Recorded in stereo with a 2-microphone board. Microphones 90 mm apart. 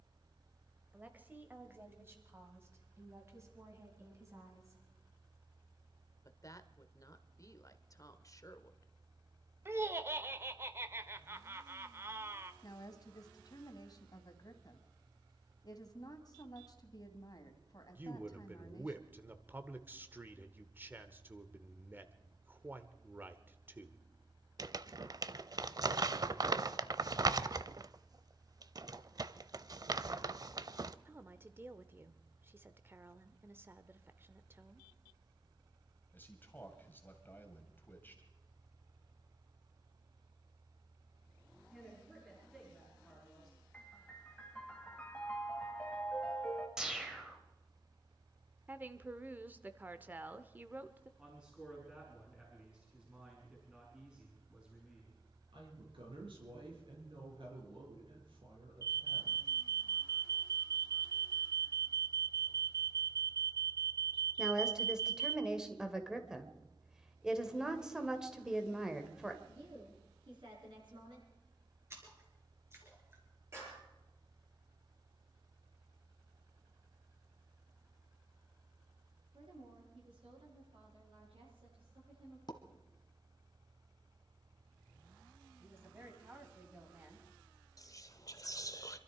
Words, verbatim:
Alexei Alexandrovitch paused and rubbed his forehead and his eyes. But that would not be like Tom Sherwood. Now, as to this determination of Agrippa, it is not so much to be admired, for at you that would time have been nation... whipped in the public street had you chanced to have been met quite right, too. How am I to deal with you? She said to Carolyn in a sad but affectionate tone. As he talked, his left eyelid twitched. And a frickin' thing that car was. Having perused the cartel, he wrote the... On the score of that one, at least, his mind, if not easy, was relieved. I am a gunner's wife and know how to load and fire a cannon. Now, as to this determination of Agrippa, it is not so much to be admired, for... You, he said the next moment. Furthermore, he bestowed on her father largesse to suffer him of... He was a very powerfully built man.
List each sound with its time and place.
0.9 s a woman speaking: 15° right (ahead or behind), 1.8 m; by 4.8 s 35° right (ahead or behind), 4.5 m
6.2 s a woman speaking: 40° left (ahead or behind), 1.1 m
9.7 s laughter: 25° right (ahead or behind), 0.9 m
12.6 s a woman speaking: 45° left (ahead or behind), 2.5 m
17.9 s a man speaking: 20° right (ahead or behind), 1.1 m
24.6 s crumpling: 45° right (ahead or behind), 0.5 m
31.1 s a woman speaking: 25° right (ahead or behind), 0.9 m
36.1 s a man speaking: 20° left (ahead or behind), 2.5 m
41.7 s a woman speaking: 15° right (ahead or behind), 6.5 m
43.7 s a piano: 15° left (ahead or behind), 2.5 m
46.8 s a whoosh: 5° right (ahead or behind), 1.9 m
48.7 s a woman speaking: 20° right (ahead or behind), 0.8 m
51.2 s a man speaking: 10° right (ahead or behind), 5.5 m
55.5 s a woman speaking: 65° right (ahead or behind), 6 m
58.8 s an alarm: 40° right (ahead or behind), 0.7 m
64.4 s a woman speaking: 5° right (ahead or behind), 1.8 m
69.5 s a woman speaking: 60° right (ahead or behind), 6.5 m
71.9 s a splash: 30° right (ahead or behind), 4 m
73.5 s a clap: 30° right (ahead or behind), 6.5 m
79.3 s a woman speaking: 85° right, 10 m
82.5 s a pop: 50° left (ahead or behind), 1.7 m
85.6 s a woman speaking: 25° right (ahead or behind), 3.5 m
87.8 s whispering: 40° left (ahead or behind), 1.1 m